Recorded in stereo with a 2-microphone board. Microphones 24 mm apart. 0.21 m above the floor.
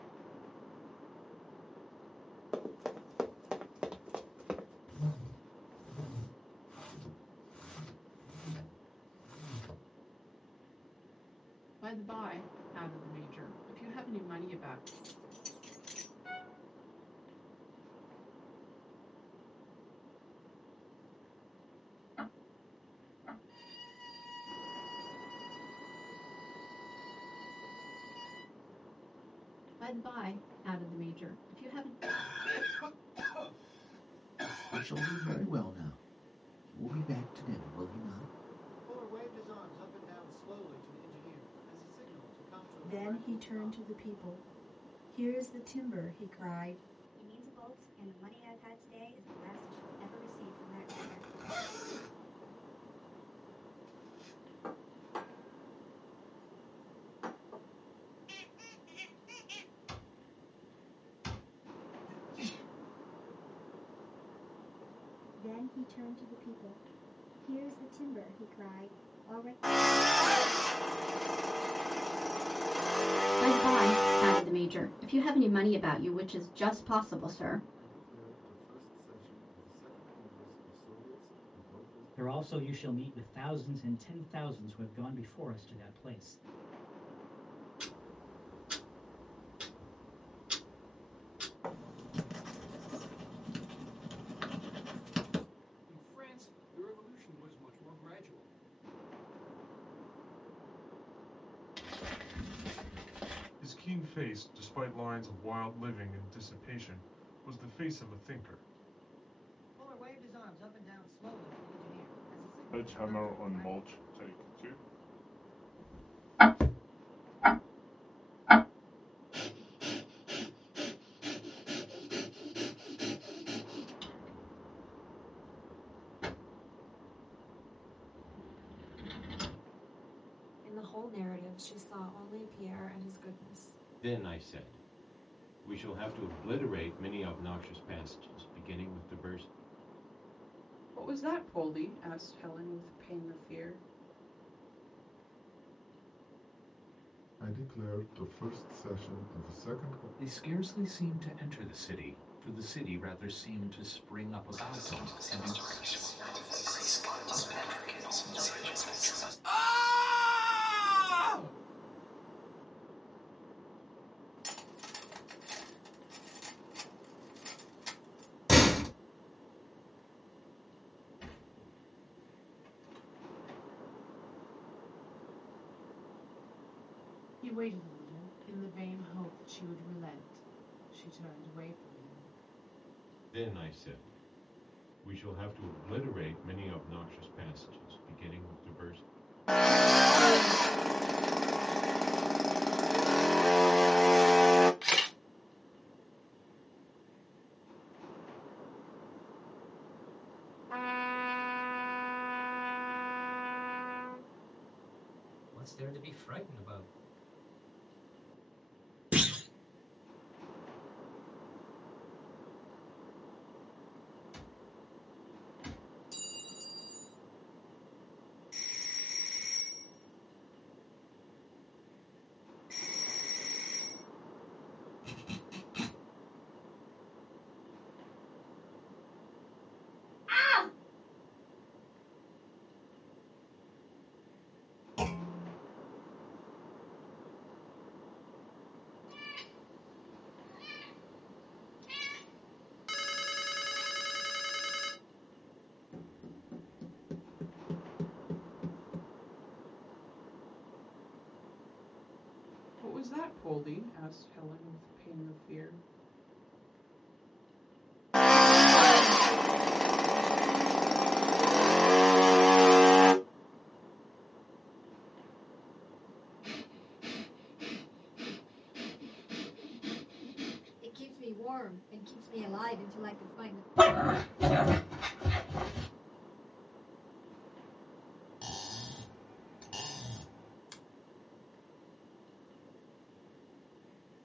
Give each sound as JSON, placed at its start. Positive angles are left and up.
{"t": 2.5, "sound": "running footsteps", "side_deg": 15, "distance_m": 0.8}
{"t": 4.9, "sound": "a whoosh", "side_deg": 50, "distance_m": 1.1}
{"t": 11.8, "sound": "a woman speaking", "side_deg": 10, "distance_m": 1.5}
{"t": 14.9, "sound": "keys jangling", "side_deg": 25, "distance_m": 0.9}
{"t": 16.2, "sound": "a trumpet", "side_deg": 0, "distance_m": 1.4}
{"t": 22.2, "sound": "ticking", "side_deg": 45, "distance_m": 1.0}
{"t": 23.5, "sound": "a violin", "side_deg": 15, "distance_m": 1.1}
{"t": 29.8, "sound": "a woman speaking", "side_deg": -15, "distance_m": 1.5}
{"t": 32.0, "sound": "a cough", "side_deg": 25, "distance_m": 1.1}
{"t": 34.7, "sound": "a man speaking", "side_deg": -45, "distance_m": 1.4}
{"t": 38.9, "sound": "a man speaking", "side_deg": -30, "distance_m": 1.6}
{"t": 42.8, "sound": "a woman speaking", "side_deg": -25, "distance_m": 2.0}
{"t": 47.2, "sound": "a woman speaking", "side_deg": -25, "distance_m": 1.9}
{"t": 50.9, "sound": "a zipper", "side_deg": 5, "distance_m": 0.7}
{"t": 54.6, "sound": "dishes clattering", "side_deg": -25, "distance_m": 1.5}
{"t": 58.3, "sound": "a squeak", "side_deg": 5, "distance_m": 0.8}
{"t": 59.9, "sound": "an alarm clock", "side_deg": -10, "distance_m": 1.1}
{"t": 62.1, "sound": "a sneeze", "side_deg": 20, "distance_m": 1.8}
{"t": 65.4, "sound": "a woman speaking", "side_deg": -40, "distance_m": 1.3}
{"t": 69.6, "sound": "a drill", "side_deg": -20, "distance_m": 1.6}
{"t": 73.4, "sound": "a woman speaking", "side_deg": 10, "distance_m": 1.9}
{"t": 77.8, "sound": "a man speaking", "side_deg": -25, "distance_m": 1.9}
{"t": 82.2, "sound": "a man speaking", "side_deg": 20, "distance_m": 1.0}
{"t": 87.8, "sound": "ticking", "side_deg": -40, "distance_m": 1.5}
{"t": 91.6, "sound": "writing", "side_deg": -15, "distance_m": 1.5}
{"t": 95.9, "sound": "a man speaking", "side_deg": -10, "distance_m": 1.1}
{"t": 101.8, "sound": "footsteps", "side_deg": -5, "distance_m": 1.2}
{"t": 103.6, "sound": "a man speaking", "side_deg": 20, "distance_m": 1.7}
{"t": 109.8, "sound": "a man speaking", "side_deg": 25, "distance_m": 1.7}
{"t": 112.7, "sound": "hammering", "side_deg": 55, "distance_m": 0.5}
{"t": 116.4, "sound": "ticking", "side_deg": -20, "distance_m": 1.5}
{"t": 119.3, "sound": "breathing", "side_deg": 0, "distance_m": 1.0}
{"t": 124.0, "sound": "a drawer", "side_deg": -30, "distance_m": 1.2}
{"t": 130.6, "sound": "a woman speaking", "side_deg": 5, "distance_m": 1.5}
{"t": 134.0, "sound": "a man speaking", "side_deg": 15, "distance_m": 1.3}
{"t": 140.9, "sound": "a woman speaking", "side_deg": 30, "distance_m": 1.3}
{"t": 147.4, "sound": "a man speaking", "side_deg": 45, "distance_m": 1.2}
{"t": 150.2, "sound": "a man speaking", "side_deg": -20, "distance_m": 1.5}
{"t": 154.5, "sound": "whispering", "side_deg": 15, "distance_m": 1.3}
{"t": 159.4, "sound": "a scream", "side_deg": 5, "distance_m": 1.4}
{"t": 164.4, "sound": "cutlery clinking", "side_deg": -35, "distance_m": 0.6}
{"t": 168.5, "sound": "a door slam", "side_deg": 0, "distance_m": 0.8}
{"t": 171.2, "sound": "a sliding door", "side_deg": 40, "distance_m": 0.8}
{"t": 177.4, "sound": "a woman speaking", "side_deg": 10, "distance_m": 2.0}
{"t": 183.3, "sound": "a man speaking", "side_deg": 10, "distance_m": 1.4}
{"t": 189.5, "sound": "a drill", "side_deg": 30, "distance_m": 0.5}
{"t": 194.8, "sound": "a camera shutter", "side_deg": 40, "distance_m": 1.1}
{"t": 200.7, "sound": "a trumpet", "side_deg": -20, "distance_m": 1.9}
{"t": 205.5, "sound": "a man speaking", "side_deg": -30, "distance_m": 2.0}
{"t": 209.1, "sound": "a clunk", "side_deg": -75, "distance_m": 0.5}
{"t": 214.3, "sound": "an alarm clock", "side_deg": -30, "distance_m": 1.6}
{"t": 216.1, "sound": "a clink", "side_deg": 30, "distance_m": 0.8}
{"t": 218.5, "sound": "a doorbell", "side_deg": -25, "distance_m": 2.0}
{"t": 225.0, "sound": "a zipper", "side_deg": 25, "distance_m": 0.9}
{"t": 230.3, "sound": "a shout", "side_deg": -25, "distance_m": 1.5}
{"t": 235.0, "sound": "a clunk", "side_deg": 10, "distance_m": 0.5}
{"t": 239.1, "sound": "a cat meowing", "side_deg": -40, "distance_m": 1.6}
{"t": 242.9, "sound": "a ringtone", "side_deg": -5, "distance_m": 0.5}
{"t": 245.9, "sound": "footsteps", "side_deg": 80, "distance_m": 0.8}
{"t": 252.8, "sound": "a woman speaking", "side_deg": -30, "distance_m": 1.7}
{"t": 258.1, "sound": "a drill", "side_deg": 40, "distance_m": 0.6}
{"t": 266.4, "sound": "breathing", "side_deg": 20, "distance_m": 0.7}
{"t": 270.8, "sound": "a woman speaking", "side_deg": 5, "distance_m": 1.6}
{"t": 273.8, "sound": "a dog barking", "side_deg": -20, "distance_m": 1.6}
{"t": 278.4, "sound": "cutlery clinking", "side_deg": 40, "distance_m": 0.8}
{"t": 280.7, "sound": "a finger snap", "side_deg": -5, "distance_m": 0.8}